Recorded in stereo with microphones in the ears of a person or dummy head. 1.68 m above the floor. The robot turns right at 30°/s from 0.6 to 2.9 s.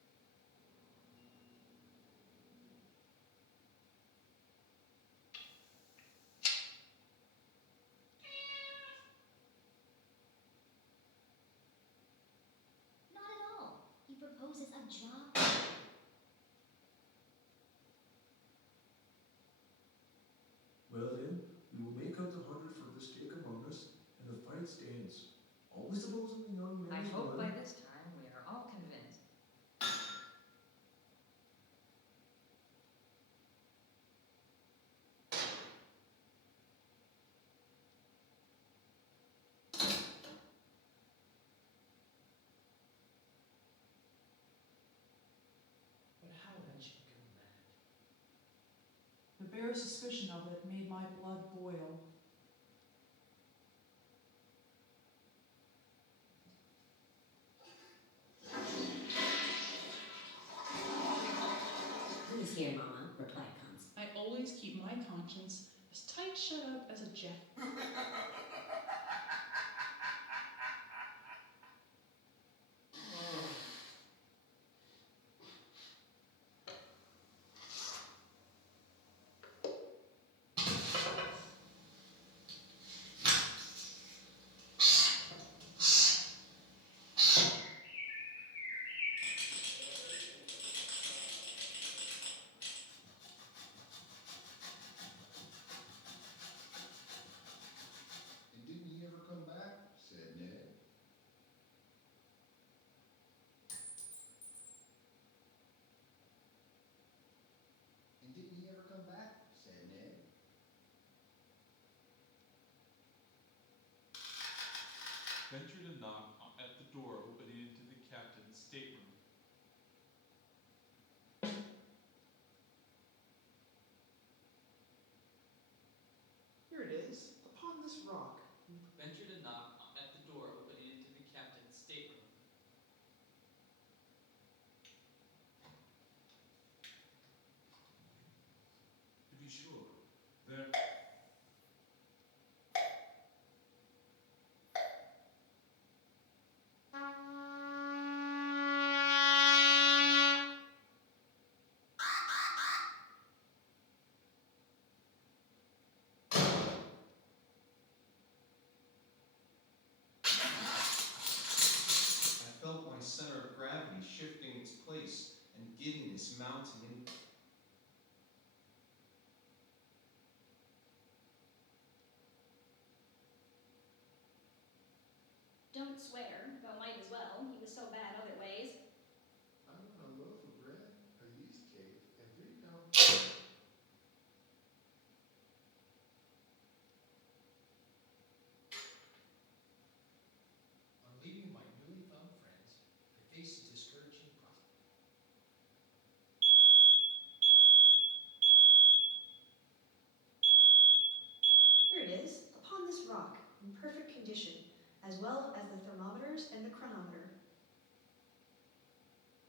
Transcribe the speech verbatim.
Not at all. He proposes a job. Well then, we will make up the hundred for mistake among us, and the fight stands. Always supposing the young man. I hope by this time we are all convinced. But how had she become mad? The bare suspicion of it made my blood boil. Who's here, Mama? Replied Cons. I always keep my conscience as tight shut up as a jet. Ventured a knock at the door opening into the captain's stateroom. Here it is, upon this rock. Ventured a knock at the door opening into the captain's stateroom. To be sure, there... center of gravity shifting its place and giving this mountain in. Don't swear, though might as well. He was so bad other ways. I want a loaf of bread, a yeast cake, and three pounds. On leaving my newly found friends, I face a discouraging prospect. Here it is, upon this rock, in perfect condition, as well as the thermometers and the chronometer.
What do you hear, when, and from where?
5.3 s ticking: 80° left, 0.7 m
8.2 s a cat meowing: 10° right (ahead or behind), 1.8 m
13.1 s a woman speaking: 25° left (ahead or behind), 1.0 m
15.3 s a gunshot: 5° left (ahead or behind), 1.5 m
20.9 s a man speaking: 65° left (ahead or behind), 1.2 m
26.9 s a man speaking: 70° left (ahead or behind), 0.8 m
29.8 s hammering: 25° left (ahead or behind), 1.5 m
35.3 s a gunshot: 60° right (ahead or behind), 0.5 m
39.7 s tearing paper: centre (ahead or behind), 1.7 m
46.2 s a man speaking: 25° right (ahead or behind), 1.4 m
49.4 s a woman speaking: 5° left (ahead or behind), 0.9 m
56.3 s a toilet flushing: 10° left (ahead or behind), 1.6 m
62.3 s a woman speaking: 40° left (ahead or behind), 0.8 m
64.0 s a woman speaking: 35° right (ahead or behind), 1.1 m
67.6 s laughter: 10° right (ahead or behind), 0.6 m
72.9 s a cough: 20° left (ahead or behind), 1.3 m
76.7 s a zipper: 75° left (ahead or behind), 0.7 m
80.6 s writing: 30° right (ahead or behind), 1.2 m
87.5 s a bird: 65° left (ahead or behind), 1.5 m
89.2 s a bell: 10° left (ahead or behind), 1.9 m
92.9 s sawing: 60° left (ahead or behind), 0.9 m
98.5 s a man speaking: 35° left (ahead or behind), 1.1 m
103.7 s a clink: 35° left (ahead or behind), 1.2 m
108.2 s a man speaking: 25° left (ahead or behind), 1.6 m
114.1 s a squeak: 60° left (ahead or behind), 1.3 m
115.5 s a man speaking: 5° left (ahead or behind), 0.9 m
121.4 s a snare drum: 10° left (ahead or behind), 0.5 m
126.7 s a woman speaking: 60° right (ahead or behind), 0.5 m
129.0 s a man speaking: 20° right (ahead or behind), 1.4 m
134.8 s a drawer: centre (ahead or behind), 1.8 m
139.3 s a man speaking: 75° left (ahead or behind), 1.4 m
140.7 s a pop: 65° left (ahead or behind), 1.2 m
146.9 s a trumpet: 55° left (ahead or behind), 0.6 m
152.0 s an alarm: 50° left (ahead or behind), 1.0 m
156.3 s a door slam: 50° left (ahead or behind), 0.9 m
160.2 s a zipper: centre (ahead or behind), 0.8 m
162.4 s a man speaking: 50° left (ahead or behind), 1.3 m
167.1 s a snare drum: 60° right (ahead or behind), 0.6 m
175.7 s a woman speaking: 40° left (ahead or behind), 0.7 m
179.7 s a man speaking: 5° left (ahead or behind), 1.6 m
182.9 s tape being pulled: 35° right (ahead or behind), 0.5 m
188.7 s a squeak: 10° right (ahead or behind), 1.5 m
191.0 s a man speaking: 10° left (ahead or behind), 1.7 m
196.4 s a fire alarm: 35° right (ahead or behind), 0.6 m
201.9 s a woman speaking: 25° right (ahead or behind), 1.9 m